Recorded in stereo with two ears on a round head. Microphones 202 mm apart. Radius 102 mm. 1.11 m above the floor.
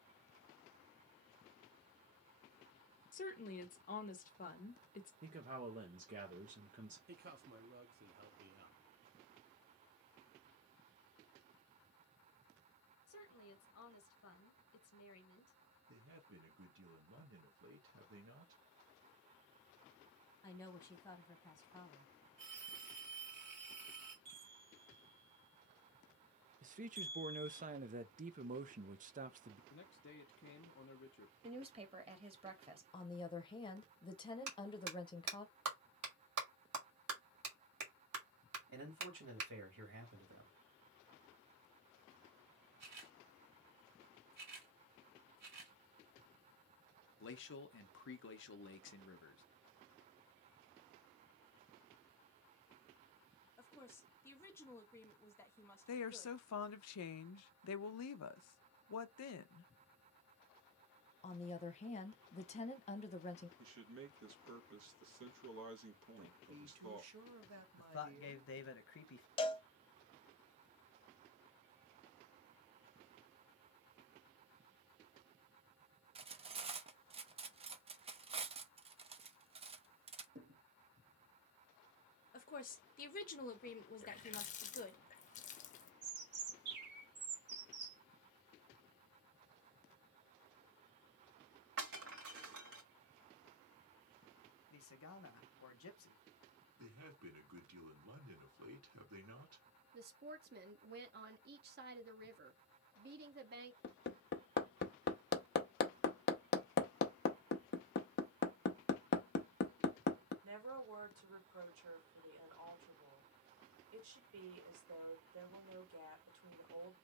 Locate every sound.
3.1 s a woman speaking: 40° left (ahead or behind), 1.0 m
5.2 s a man speaking: 35° right (ahead or behind), 0.9 m
7.1 s a man speaking: 45° right (ahead or behind), 0.8 m
13.1 s a woman speaking: 70° left (ahead or behind), 1.1 m
15.9 s a man speaking: 60° right (ahead or behind), 1.1 m
20.4 s a woman speaking: 10° left (ahead or behind), 0.7 m
22.4 s a phone ringing: 75° right (ahead or behind), 1.7 m
24.2 s a chime: 60° right (ahead or behind), 1.7 m
26.6 s a man speaking: 35° right (ahead or behind), 0.6 m
29.7 s a man speaking: 55° left (ahead or behind), 0.8 m
31.4 s a woman speaking: 25° right (ahead or behind), 0.9 m
32.9 s a woman speaking: 20° left (ahead or behind), 0.7 m
34.5 s a clap: 75° right (ahead or behind), 1.7 m
38.7 s a man speaking: 65° right (ahead or behind), 2.5 m
42.8 s a camera shutter: 85° right, 1.9 m
47.2 s a man speaking: 55° left (ahead or behind), 0.8 m
53.6 s a woman speaking: 10° left (ahead or behind), 1.1 m
55.9 s a woman speaking: 80° left, 0.5 m
61.2 s a woman speaking: 30° left (ahead or behind), 0.7 m
63.6 s a man speaking: 60° right (ahead or behind), 1.6 m
66.2 s a man speaking: 80° right, 1.3 m
67.8 s a man speaking: 55° left (ahead or behind), 0.7 m
69.4 s a cowbell: 25° left (ahead or behind), 0.5 m
76.2 s cutlery clinking: 25° right (ahead or behind), 0.7 m
80.3 s a thud: 50° right (ahead or behind), 1.2 m
82.3 s a woman speaking: 40° left (ahead or behind), 1.1 m
84.0 s a running tap: 35° left (ahead or behind), 0.5 m
86.0 s a bird: 50° right (ahead or behind), 1.1 m
91.8 s breaking glass: 70° right (ahead or behind), 2.0 m
94.7 s a man speaking: 65° left (ahead or behind), 1.1 m
96.8 s a man speaking: 80° right, 1.9 m
99.9 s a woman speaking: 45° right (ahead or behind), 0.7 m
103.8 s hammering: 50° left (ahead or behind), 0.7 m
110.4 s a woman speaking: 70° right (ahead or behind), 2 m